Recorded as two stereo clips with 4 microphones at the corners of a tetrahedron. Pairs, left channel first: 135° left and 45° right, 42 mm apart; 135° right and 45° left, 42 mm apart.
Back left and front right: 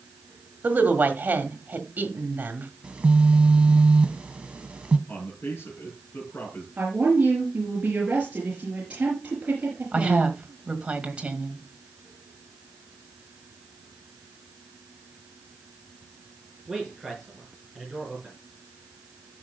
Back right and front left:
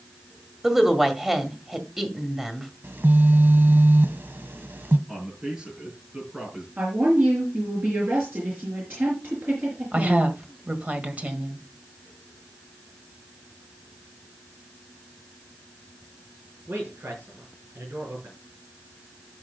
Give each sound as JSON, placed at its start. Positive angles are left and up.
{"t": 0.6, "sound": "a woman speaking", "azimuth_deg": -35, "distance_m": 1.6}
{"t": 2.8, "sound": "a phone buzzing", "azimuth_deg": 20, "distance_m": 0.8}
{"t": 5.1, "sound": "a man speaking", "azimuth_deg": 125, "distance_m": 4.0}
{"t": 6.8, "sound": "a woman speaking", "azimuth_deg": 10, "distance_m": 4.5}
{"t": 9.9, "sound": "a woman speaking", "azimuth_deg": 10, "distance_m": 1.5}
{"t": 16.7, "sound": "a man speaking", "azimuth_deg": 35, "distance_m": 4.5}